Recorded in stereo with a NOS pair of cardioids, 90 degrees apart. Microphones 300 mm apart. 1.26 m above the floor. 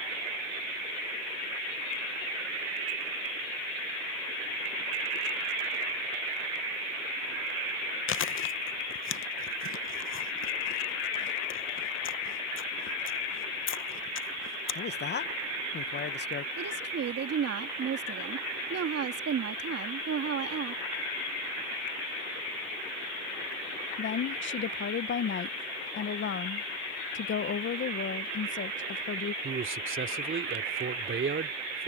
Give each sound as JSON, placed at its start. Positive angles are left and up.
{"t": 8.1, "sound": "chewing", "azimuth_deg": 40}
{"t": 14.7, "sound": "a man speaking", "azimuth_deg": 35}
{"t": 16.6, "sound": "a woman speaking", "azimuth_deg": -55}
{"t": 24.0, "sound": "a woman speaking", "azimuth_deg": 40}
{"t": 29.4, "sound": "a man speaking", "azimuth_deg": -40}